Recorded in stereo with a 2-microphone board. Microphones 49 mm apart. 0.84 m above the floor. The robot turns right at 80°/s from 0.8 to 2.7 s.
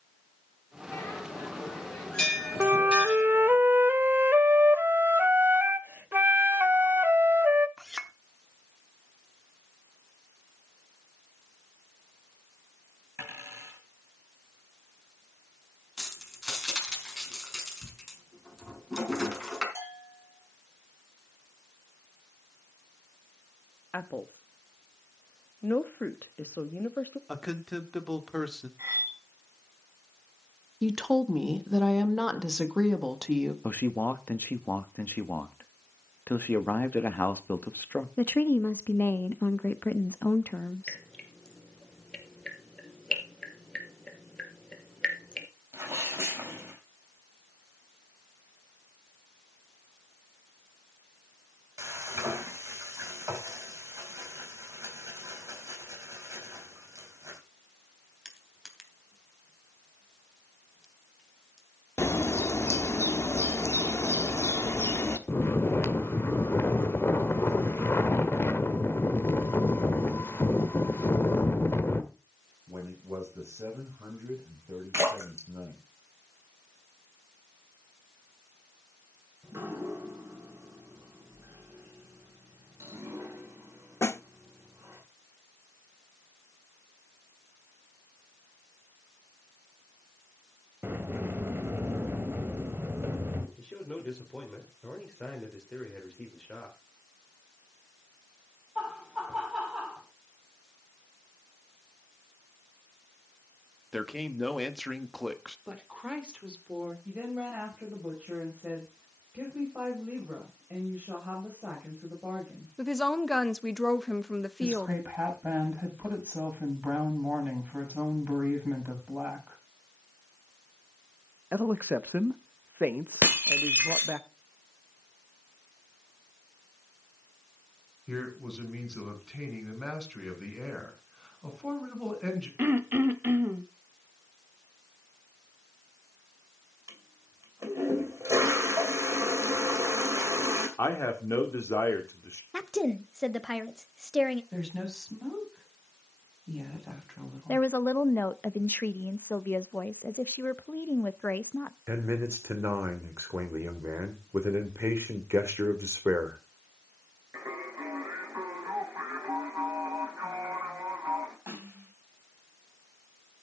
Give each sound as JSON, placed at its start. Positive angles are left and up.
{"t": 0.9, "sound": "a bell", "side_deg": 60, "distance_m": 5.5}
{"t": 2.6, "sound": "a flute", "side_deg": -40, "distance_m": 0.6}
{"t": 7.8, "sound": "a clink", "side_deg": -15, "distance_m": 0.8}
{"t": 13.2, "sound": "a dropped coin", "side_deg": -60, "distance_m": 8.5}
{"t": 16.0, "sound": "keys jangling", "side_deg": 0, "distance_m": 5.0}
{"t": 19.8, "sound": "a bell", "side_deg": -60, "distance_m": 8.0}
{"t": 23.9, "sound": "a woman speaking", "side_deg": 40, "distance_m": 1.0}
{"t": 27.3, "sound": "a man speaking", "side_deg": 5, "distance_m": 1.8}
{"t": 28.8, "sound": "cutlery clinking", "side_deg": -55, "distance_m": 4.5}
{"t": 30.8, "sound": "a woman speaking", "side_deg": -15, "distance_m": 1.4}
{"t": 33.6, "sound": "a man speaking", "side_deg": 35, "distance_m": 1.2}
{"t": 38.2, "sound": "a woman speaking", "side_deg": 40, "distance_m": 0.8}
{"t": 40.9, "sound": "dripping", "side_deg": 15, "distance_m": 2.5}
{"t": 45.7, "sound": "a sneeze", "side_deg": -60, "distance_m": 6.0}
{"t": 51.8, "sound": "frying", "side_deg": -80, "distance_m": 4.0}
{"t": 58.2, "sound": "crushing", "side_deg": -5, "distance_m": 3.0}
{"t": 62.0, "sound": "a bird", "side_deg": 70, "distance_m": 1.1}
{"t": 65.3, "sound": "snoring", "side_deg": 55, "distance_m": 1.3}
{"t": 72.7, "sound": "a man speaking", "side_deg": -85, "distance_m": 4.5}
{"t": 74.9, "sound": "a splash", "side_deg": -70, "distance_m": 5.0}
{"t": 79.4, "sound": "dripping", "side_deg": -65, "distance_m": 7.5}
{"t": 84.0, "sound": "a snare drum", "side_deg": 65, "distance_m": 0.7}
{"t": 90.8, "sound": "a sliding door", "side_deg": -45, "distance_m": 1.6}
{"t": 93.6, "sound": "a man speaking", "side_deg": 15, "distance_m": 3.0}
{"t": 98.8, "sound": "laughter", "side_deg": -20, "distance_m": 4.5}
{"t": 103.9, "sound": "a man speaking", "side_deg": -5, "distance_m": 1.4}
{"t": 105.7, "sound": "a woman speaking", "side_deg": -20, "distance_m": 2.5}
{"t": 107.0, "sound": "a woman speaking", "side_deg": -30, "distance_m": 5.0}
{"t": 112.8, "sound": "a woman speaking", "side_deg": 10, "distance_m": 0.9}
{"t": 114.6, "sound": "a woman speaking", "side_deg": -35, "distance_m": 6.5}
{"t": 121.5, "sound": "a man speaking", "side_deg": -40, "distance_m": 0.7}
{"t": 123.2, "sound": "dishes clattering", "side_deg": -45, "distance_m": 2.0}
{"t": 128.1, "sound": "a man speaking", "side_deg": -5, "distance_m": 6.5}
{"t": 132.6, "sound": "throat clearing", "side_deg": -45, "distance_m": 0.9}
{"t": 136.9, "sound": "a toilet flushing", "side_deg": -80, "distance_m": 2.5}
{"t": 140.8, "sound": "a man speaking", "side_deg": 75, "distance_m": 2.5}
{"t": 142.5, "sound": "a woman speaking", "side_deg": -10, "distance_m": 1.0}
{"t": 144.5, "sound": "a woman speaking", "side_deg": -10, "distance_m": 5.0}
{"t": 147.5, "sound": "a woman speaking", "side_deg": 40, "distance_m": 0.5}
{"t": 151.9, "sound": "a man speaking", "side_deg": -60, "distance_m": 2.5}
{"t": 157.3, "sound": "singing", "side_deg": -80, "distance_m": 4.5}
{"t": 161.5, "sound": "a snare drum", "side_deg": -45, "distance_m": 7.5}